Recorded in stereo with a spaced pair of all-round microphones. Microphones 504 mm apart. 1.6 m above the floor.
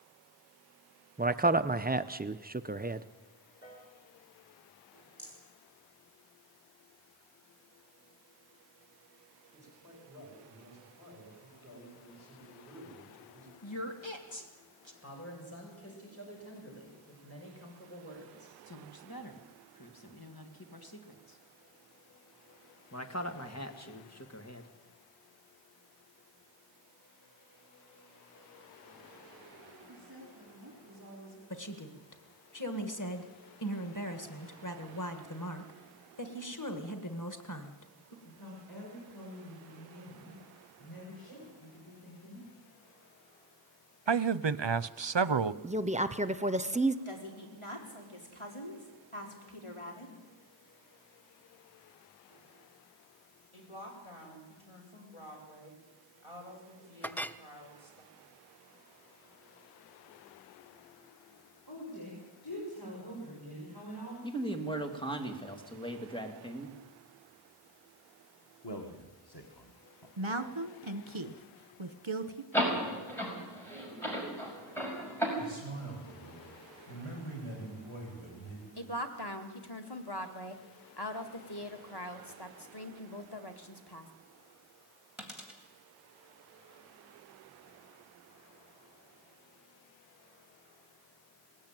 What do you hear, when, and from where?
1.2 s a man speaking: 20° right (ahead or behind), 0.5 m
3.6 s a piano: 20° left (ahead or behind), 6 m
5.2 s a rattle: 5° left (ahead or behind), 3.5 m
9.5 s a man speaking: 40° right (ahead or behind), 5.5 m
13.6 s a woman speaking: 60° left (ahead or behind), 2.5 m
15.0 s a man speaking: 25° left (ahead or behind), 6 m
18.7 s a woman speaking: 45° left (ahead or behind), 2.5 m
22.9 s a man speaking: 30° left (ahead or behind), 1.8 m
29.9 s a woman speaking: 45° right (ahead or behind), 5 m
31.5 s a woman speaking: 35° left (ahead or behind), 2.0 m
38.2 s a woman speaking: 45° left (ahead or behind), 6 m
44.1 s a man speaking: 60° right (ahead or behind), 0.7 m
45.6 s a woman speaking: 15° right (ahead or behind), 0.7 m
47.0 s a woman speaking: 75° left (ahead or behind), 4 m
53.5 s a woman speaking: 80° left, 6.5 m
57.0 s a clink: 5° left (ahead or behind), 0.6 m
61.7 s a woman speaking: 45° left (ahead or behind), 6 m
64.2 s a man speaking: 10° left (ahead or behind), 2.5 m
68.6 s a man speaking: 50° left (ahead or behind), 1.8 m
70.2 s a woman speaking: 65° right (ahead or behind), 1.5 m
72.5 s a door slam: 5° left (ahead or behind), 6 m
75.4 s a man speaking: 70° left (ahead or behind), 8.5 m
78.8 s a woman speaking: 50° left (ahead or behind), 2 m
85.2 s a dropped coin: centre (ahead or behind), 3 m